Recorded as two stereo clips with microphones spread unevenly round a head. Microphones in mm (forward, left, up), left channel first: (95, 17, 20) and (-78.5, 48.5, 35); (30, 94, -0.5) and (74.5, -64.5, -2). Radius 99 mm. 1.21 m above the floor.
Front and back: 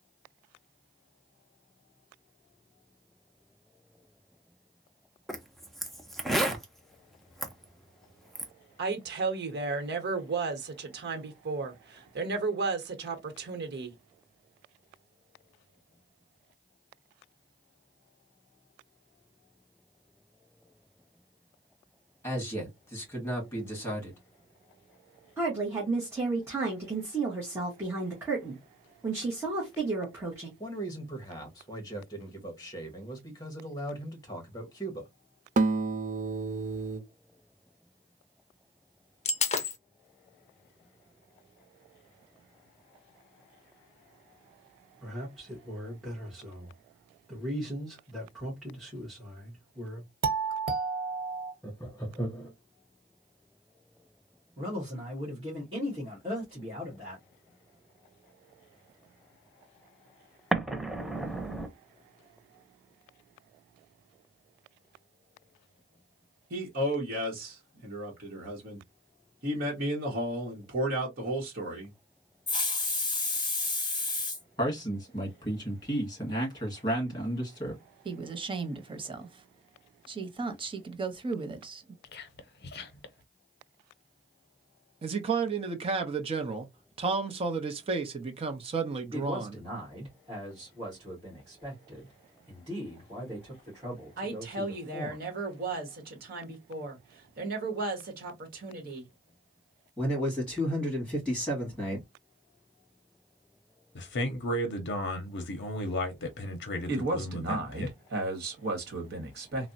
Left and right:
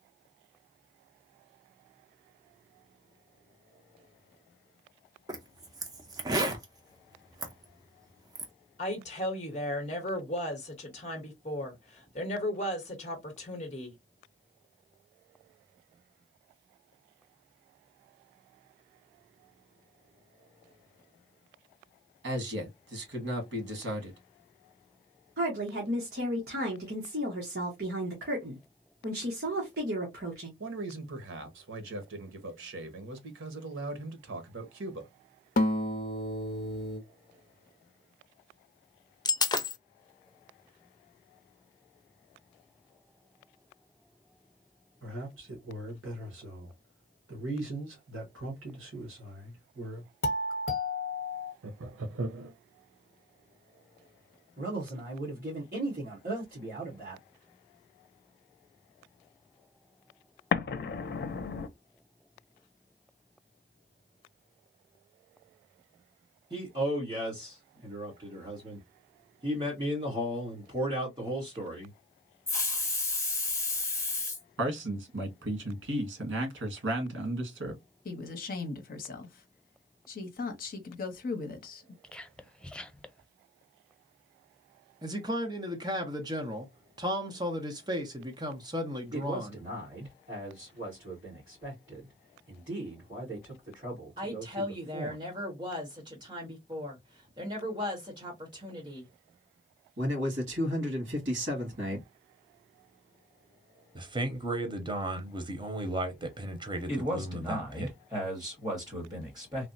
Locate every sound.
5.3 s a zipper: 85° right, 0.6 m
8.8 s a woman speaking: 155° left, 0.9 m
22.2 s a man speaking: 85° right, 1.5 m
25.4 s a woman speaking: 110° right, 0.9 m
30.6 s a man speaking: 80° right, 0.9 m
35.6 s a guitar: 135° left, 0.7 m
39.2 s breaking glass: 40° left, 0.5 m
45.0 s a man speaking: 100° right, 1.2 m
50.2 s a doorbell: 140° left, 1.0 m
51.6 s laughter: 85° right, 0.5 m
54.6 s a man speaking: 125° right, 1.5 m
60.5 s an explosion: 85° left, 0.5 m
66.5 s a man speaking: 145° right, 1.0 m
72.5 s a hiss: 40° left, 0.9 m
74.6 s a man speaking: 80° right, 1.4 m
78.0 s a woman speaking: 110° left, 0.8 m
82.0 s whispering: 20° left, 0.6 m
85.0 s a man speaking: 135° right, 0.6 m
89.1 s a man speaking: 120° right, 1.6 m
94.2 s a woman speaking: 145° right, 1.2 m
100.0 s a man speaking: 95° right, 1.9 m
104.0 s a man speaking: 10° right, 0.6 m
106.9 s a man speaking: 145° right, 1.3 m